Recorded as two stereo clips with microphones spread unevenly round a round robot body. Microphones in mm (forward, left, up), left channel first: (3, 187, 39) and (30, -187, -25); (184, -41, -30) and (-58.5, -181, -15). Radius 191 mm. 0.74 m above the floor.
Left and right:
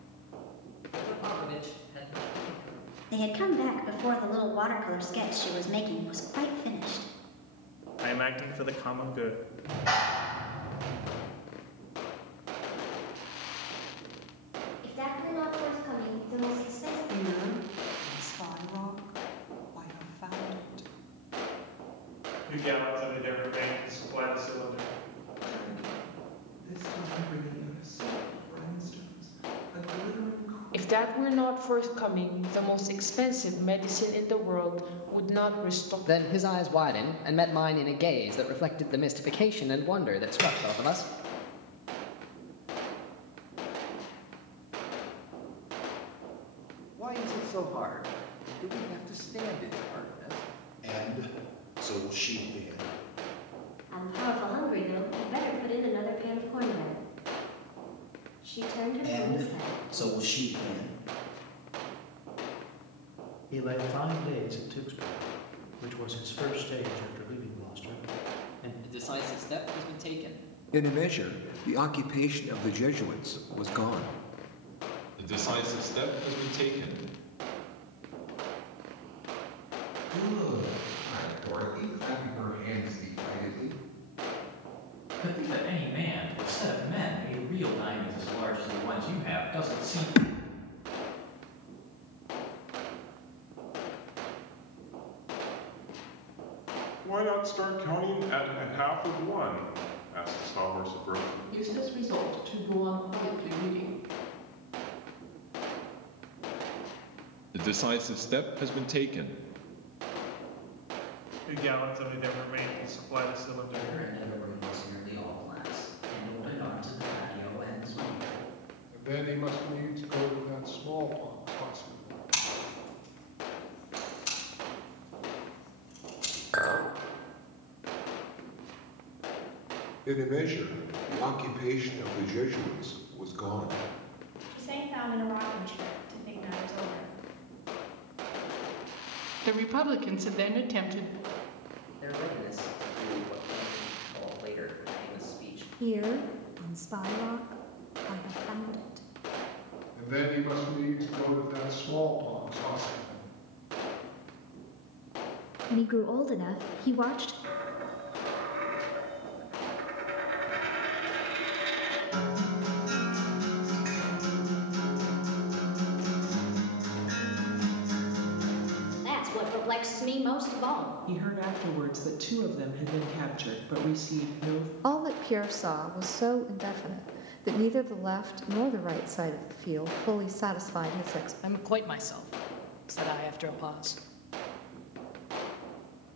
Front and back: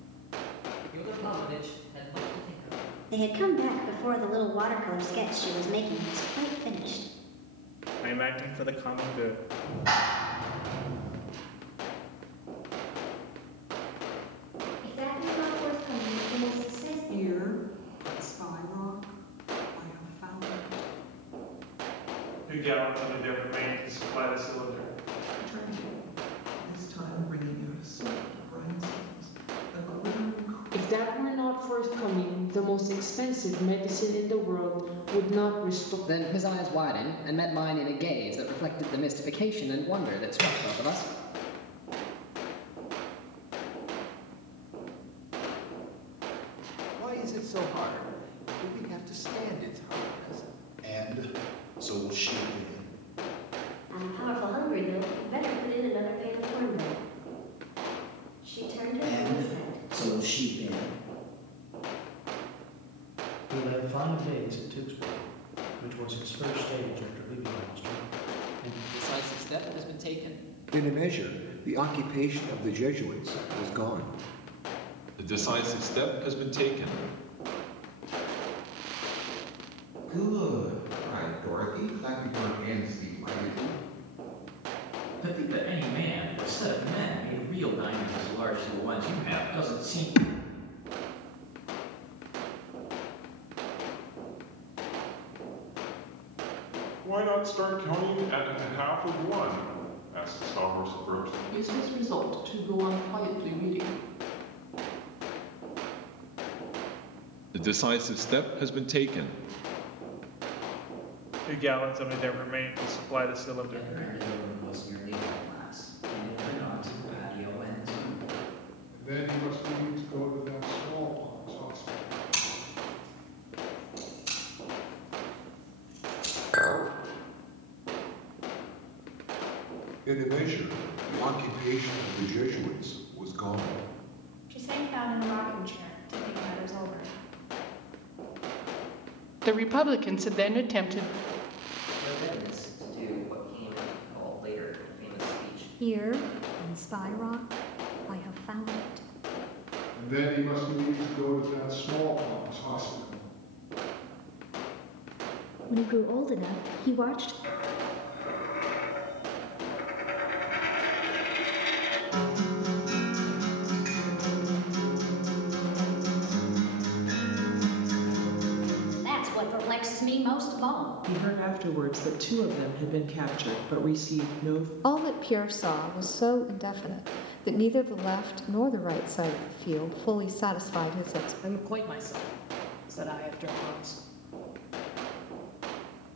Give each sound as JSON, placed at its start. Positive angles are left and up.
{"t": 0.9, "sound": "a man speaking", "azimuth_deg": 140, "distance_m": 3.0}
{"t": 3.1, "sound": "a woman speaking", "azimuth_deg": 155, "distance_m": 1.6}
{"t": 8.0, "sound": "a man speaking", "azimuth_deg": 45, "distance_m": 0.8}
{"t": 9.7, "sound": "a clap", "azimuth_deg": 175, "distance_m": 3.0}
{"t": 14.8, "sound": "a woman speaking", "azimuth_deg": 140, "distance_m": 3.0}
{"t": 17.1, "sound": "a woman speaking", "azimuth_deg": 70, "distance_m": 2.0}
{"t": 22.5, "sound": "a man speaking", "azimuth_deg": -155, "distance_m": 4.0}
{"t": 25.4, "sound": "a woman speaking", "azimuth_deg": -170, "distance_m": 6.0}
{"t": 30.7, "sound": "a woman speaking", "azimuth_deg": 105, "distance_m": 1.1}
{"t": 36.1, "sound": "a man speaking", "azimuth_deg": 70, "distance_m": 0.5}
{"t": 40.4, "sound": "a splash", "azimuth_deg": 165, "distance_m": 3.0}
{"t": 47.0, "sound": "a man speaking", "azimuth_deg": -175, "distance_m": 1.4}
{"t": 50.8, "sound": "a man speaking", "azimuth_deg": 170, "distance_m": 2.0}
{"t": 53.9, "sound": "a woman speaking", "azimuth_deg": 150, "distance_m": 1.9}
{"t": 59.0, "sound": "a man speaking", "azimuth_deg": 125, "distance_m": 3.5}
{"t": 63.5, "sound": "a man speaking", "azimuth_deg": 150, "distance_m": 2.5}
{"t": 68.8, "sound": "a man speaking", "azimuth_deg": 170, "distance_m": 1.6}
{"t": 70.7, "sound": "a man speaking", "azimuth_deg": 150, "distance_m": 0.7}
{"t": 75.2, "sound": "a man speaking", "azimuth_deg": -125, "distance_m": 2.0}
{"t": 80.1, "sound": "a man speaking", "azimuth_deg": -130, "distance_m": 3.5}
{"t": 85.2, "sound": "a man speaking", "azimuth_deg": 180, "distance_m": 5.0}
{"t": 90.2, "sound": "a thud", "azimuth_deg": 65, "distance_m": 1.2}
{"t": 97.0, "sound": "a man speaking", "azimuth_deg": 160, "distance_m": 2.0}
{"t": 101.5, "sound": "a woman speaking", "azimuth_deg": -155, "distance_m": 4.0}
{"t": 107.5, "sound": "a man speaking", "azimuth_deg": -120, "distance_m": 0.7}
{"t": 111.5, "sound": "a man speaking", "azimuth_deg": -60, "distance_m": 1.0}
{"t": 113.7, "sound": "a man speaking", "azimuth_deg": 145, "distance_m": 4.5}
{"t": 118.9, "sound": "a man speaking", "azimuth_deg": 105, "distance_m": 2.0}
{"t": 122.3, "sound": "scissors", "azimuth_deg": 135, "distance_m": 3.5}
{"t": 126.5, "sound": "a clink", "azimuth_deg": -90, "distance_m": 1.3}
{"t": 130.1, "sound": "a man speaking", "azimuth_deg": -175, "distance_m": 2.0}
{"t": 134.5, "sound": "a woman speaking", "azimuth_deg": -145, "distance_m": 4.0}
{"t": 139.4, "sound": "a woman speaking", "azimuth_deg": -55, "distance_m": 1.0}
{"t": 142.0, "sound": "a man speaking", "azimuth_deg": 160, "distance_m": 3.0}
{"t": 145.8, "sound": "a woman speaking", "azimuth_deg": -60, "distance_m": 0.9}
{"t": 150.0, "sound": "a man speaking", "azimuth_deg": 150, "distance_m": 4.0}
{"t": 155.7, "sound": "a woman speaking", "azimuth_deg": 45, "distance_m": 0.6}
{"t": 157.4, "sound": "a dropped coin", "azimuth_deg": -20, "distance_m": 1.0}
{"t": 162.1, "sound": "a guitar", "azimuth_deg": -155, "distance_m": 6.0}
{"t": 169.0, "sound": "a woman speaking", "azimuth_deg": 175, "distance_m": 1.8}
{"t": 171.1, "sound": "a woman speaking", "azimuth_deg": -120, "distance_m": 1.0}
{"t": 174.8, "sound": "a woman speaking", "azimuth_deg": -25, "distance_m": 0.6}
{"t": 181.4, "sound": "a man speaking", "azimuth_deg": 125, "distance_m": 0.6}